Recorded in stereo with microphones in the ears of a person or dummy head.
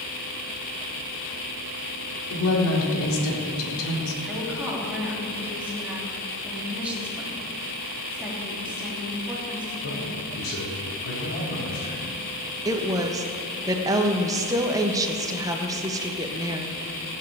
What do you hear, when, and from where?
2.3 s a woman speaking: 70° left (ahead or behind), 3.5 m
4.2 s a woman speaking: 5° right (ahead or behind), 3 m
9.8 s a man speaking: 50° left (ahead or behind), 4.5 m
12.7 s a woman speaking: 15° right (ahead or behind), 1.3 m